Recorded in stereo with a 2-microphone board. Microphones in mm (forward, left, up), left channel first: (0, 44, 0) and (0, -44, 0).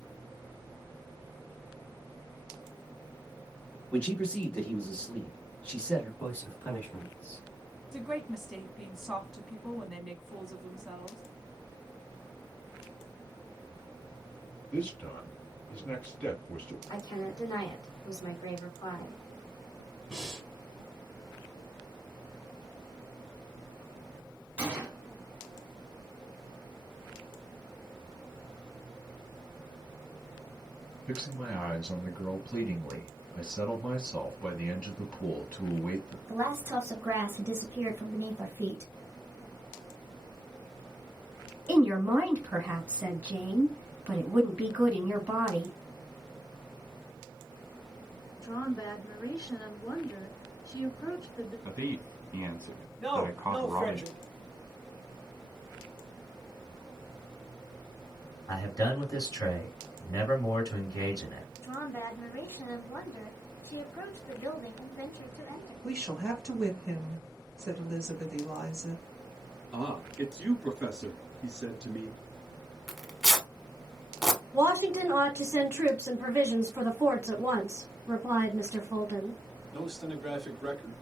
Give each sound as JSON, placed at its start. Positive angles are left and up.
{"t": 3.9, "sound": "a man speaking", "side_deg": 15, "distance_m": 1.0}
{"t": 6.2, "sound": "a man speaking", "side_deg": 20, "distance_m": 1.3}
{"t": 7.9, "sound": "a woman speaking", "side_deg": 0, "distance_m": 1.2}
{"t": 14.7, "sound": "a man speaking", "side_deg": 15, "distance_m": 1.5}
{"t": 16.9, "sound": "a woman speaking", "side_deg": 50, "distance_m": 1.6}
{"t": 20.1, "sound": "breathing", "side_deg": -5, "distance_m": 0.9}
{"t": 24.6, "sound": "a gunshot", "side_deg": -15, "distance_m": 1.4}
{"t": 31.1, "sound": "a man speaking", "side_deg": 10, "distance_m": 1.6}
{"t": 36.3, "sound": "a woman speaking", "side_deg": -25, "distance_m": 1.5}
{"t": 41.7, "sound": "a woman speaking", "side_deg": -15, "distance_m": 1.3}
{"t": 48.4, "sound": "a woman speaking", "side_deg": 40, "distance_m": 1.9}
{"t": 51.6, "sound": "a man speaking", "side_deg": -20, "distance_m": 1.6}
{"t": 53.0, "sound": "a man speaking", "side_deg": 5, "distance_m": 1.3}
{"t": 58.5, "sound": "a man speaking", "side_deg": 45, "distance_m": 1.7}
{"t": 61.6, "sound": "a woman speaking", "side_deg": 25, "distance_m": 1.2}
{"t": 65.8, "sound": "a woman speaking", "side_deg": 5, "distance_m": 1.0}
{"t": 69.7, "sound": "a man speaking", "side_deg": -5, "distance_m": 1.5}
{"t": 72.9, "sound": "tearing paper", "side_deg": 0, "distance_m": 0.8}
{"t": 74.5, "sound": "a woman speaking", "side_deg": -20, "distance_m": 1.1}
{"t": 79.7, "sound": "a man speaking", "side_deg": 5, "distance_m": 1.1}